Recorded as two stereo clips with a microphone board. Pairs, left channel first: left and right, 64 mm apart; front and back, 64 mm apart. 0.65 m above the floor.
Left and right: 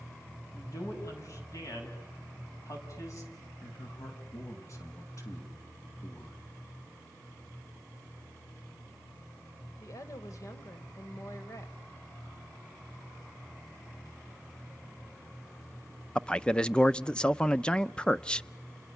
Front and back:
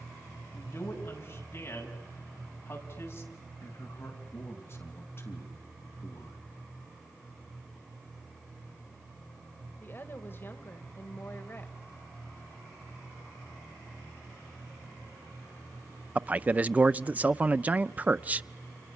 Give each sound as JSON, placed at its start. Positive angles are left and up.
{"t": 0.5, "sound": "a man speaking", "azimuth_deg": 55, "distance_m": 6.0}
{"t": 3.6, "sound": "a man speaking", "azimuth_deg": 50, "distance_m": 5.5}
{"t": 9.8, "sound": "a woman speaking", "azimuth_deg": 55, "distance_m": 2.5}
{"t": 16.1, "sound": "a man speaking", "azimuth_deg": 145, "distance_m": 0.5}